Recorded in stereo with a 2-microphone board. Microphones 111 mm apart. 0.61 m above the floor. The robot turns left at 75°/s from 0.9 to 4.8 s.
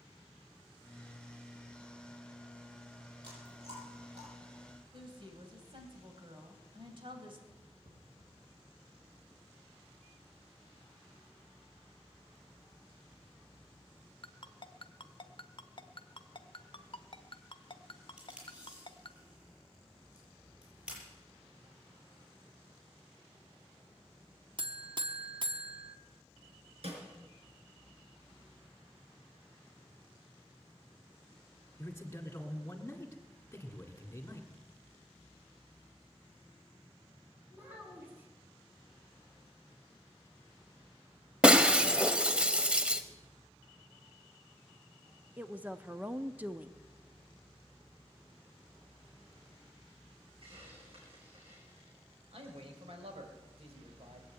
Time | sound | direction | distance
3.2 | chewing | 35° right (ahead or behind) | 7 m
4.9 | a woman speaking | 50° right (ahead or behind) | 3 m
7.5 | footsteps | 30° right (ahead or behind) | 6 m
14.2 | a ringtone | 50° left (ahead or behind) | 0.7 m
18.2 | tape being pulled | 10° right (ahead or behind) | 6.5 m
24.6 | a buzzer | 45° right (ahead or behind) | 1.0 m
26.8 | a snare drum | 60° right (ahead or behind) | 4.5 m
31.8 | a man speaking | 20° left (ahead or behind) | 2.0 m
37.5 | a child speaking | 20° right (ahead or behind) | 5.5 m
41.4 | breaking glass | 10° right (ahead or behind) | 1.0 m
45.4 | a woman speaking | 15° right (ahead or behind) | 0.6 m
50.4 | a hiss | 55° right (ahead or behind) | 7 m
52.3 | a man speaking | 65° right (ahead or behind) | 3 m